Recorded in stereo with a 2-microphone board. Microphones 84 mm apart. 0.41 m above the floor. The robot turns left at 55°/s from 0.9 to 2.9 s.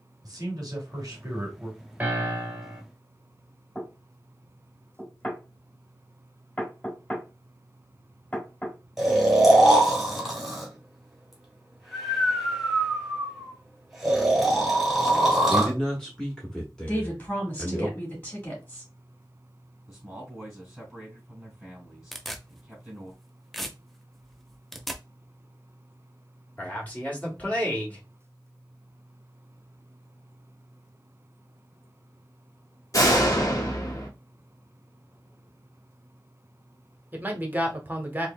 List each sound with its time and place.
0.2 s a man speaking: 110° right, 1.8 m; by 1.8 s 160° right, 1.8 m
2.0 s a piano: 20° right (ahead or behind), 1.0 m; by 2.8 s 15° right (ahead or behind), 1.0 m
3.8 s knocking: 15° left (ahead or behind), 1.5 m
9.0 s snoring: 5° right (ahead or behind), 1.7 m
15.5 s a man speaking: 10° left (ahead or behind), 1.1 m
16.9 s a woman speaking: 20° left (ahead or behind), 2.5 m
19.9 s a man speaking: 5° right (ahead or behind), 3 m
22.1 s tearing paper: centre (ahead or behind), 0.6 m
26.6 s a man speaking: 20° left (ahead or behind), 1.6 m
32.9 s a door slam: 40° left (ahead or behind), 1.1 m
37.1 s a man speaking: 20° right (ahead or behind), 0.9 m